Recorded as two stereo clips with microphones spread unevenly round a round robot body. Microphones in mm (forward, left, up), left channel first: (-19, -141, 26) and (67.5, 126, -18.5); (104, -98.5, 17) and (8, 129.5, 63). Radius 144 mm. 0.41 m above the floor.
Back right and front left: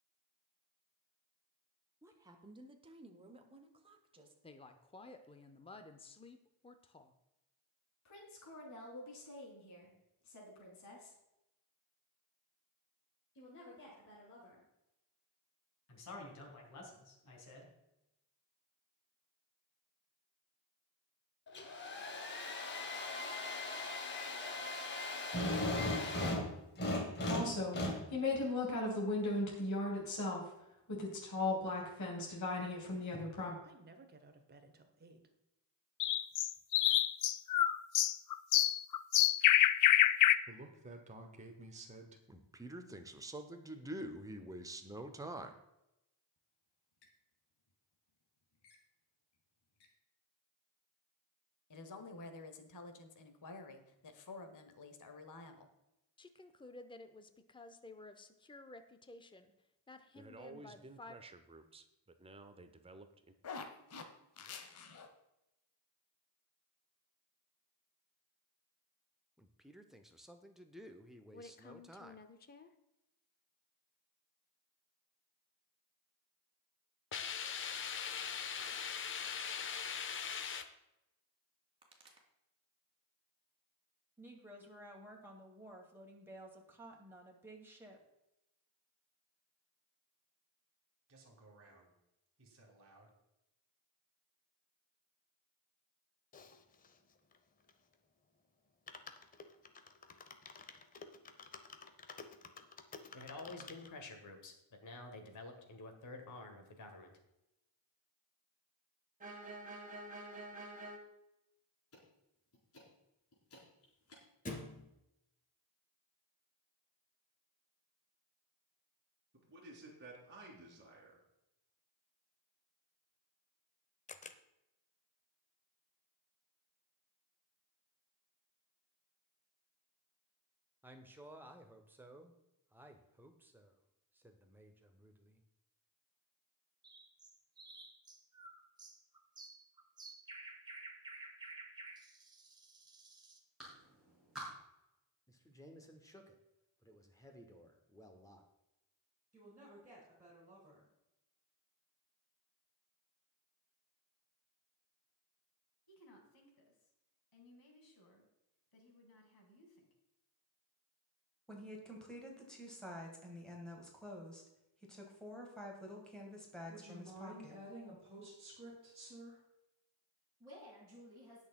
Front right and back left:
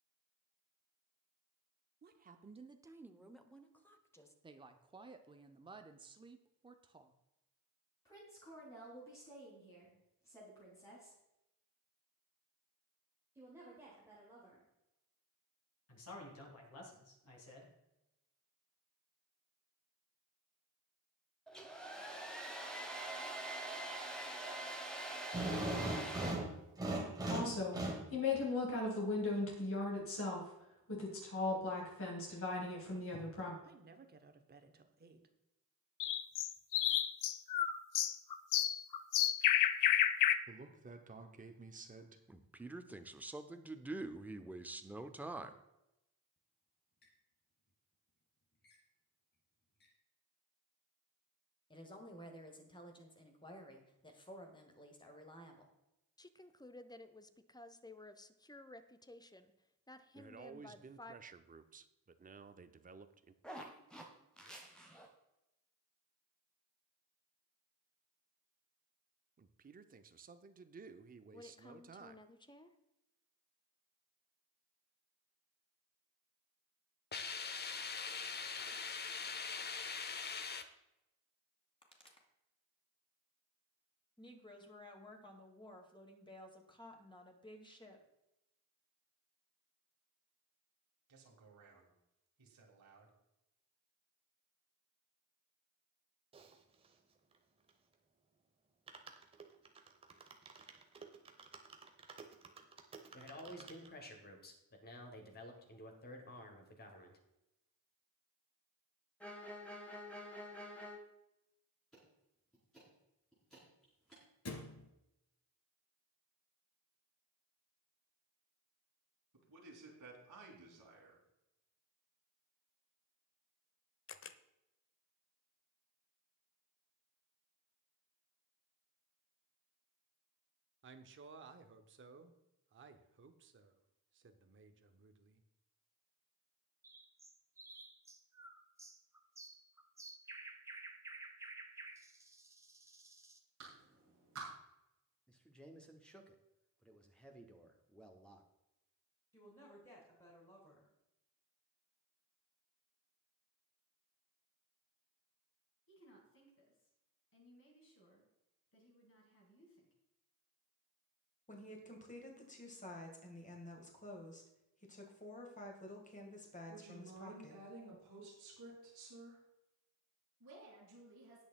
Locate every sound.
2.0 s a woman speaking: 125° left, 0.9 m; by 4.3 s 5° left, 1.9 m
4.4 s a woman speaking: 175° right, 0.8 m
8.1 s a woman speaking: 145° right, 4 m
13.3 s a woman speaking: 160° right, 2 m
15.9 s a man speaking: 75° right, 4 m
21.5 s a hair dryer: 130° right, 1.2 m
25.3 s a drill: 165° right, 1.9 m
27.3 s a woman speaking: 80° right, 3.5 m
33.6 s a woman speaking: 70° left, 1.3 m
36.0 s a bird: 85° right, 0.5 m
40.5 s a man speaking: 65° left, 1.3 m
42.3 s a man speaking: 20° left, 1.0 m
46.4 s a squeak: 120° right, 2 m
51.7 s a woman speaking: 130° right, 1.5 m
56.2 s a woman speaking: 35° right, 0.8 m
60.1 s a man speaking: 70° left, 0.8 m
63.4 s a zipper: 150° right, 1.1 m
69.4 s a man speaking: 135° left, 0.8 m
71.3 s a woman speaking: 70° right, 0.9 m
77.1 s a hiss: 65° right, 0.9 m
81.8 s a pop: straight ahead, 2.5 m
84.2 s a woman speaking: 5° right, 2.5 m
91.1 s a man speaking: 110° left, 3 m
96.3 s typing on a keyboard: 175° right, 0.7 m
103.1 s a man speaking: 100° right, 2 m
109.2 s a violin: 15° left, 1.8 m
111.9 s ticking: 155° right, 4 m
114.5 s a thud: 45° right, 1.9 m
119.3 s a man speaking: 125° left, 3.5 m
124.1 s a camera shutter: 40° right, 0.8 m
130.8 s a man speaking: 140° left, 1.0 m
136.8 s a bird: 25° left, 1.5 m
143.6 s a clap: 160° left, 5 m
145.3 s a man speaking: 25° right, 1.4 m
149.3 s a woman speaking: 5° right, 3 m
155.9 s a woman speaking: 105° right, 4 m
161.5 s a woman speaking: 15° right, 2.5 m
166.7 s a woman speaking: 140° left, 7 m
170.4 s a woman speaking: 150° left, 7 m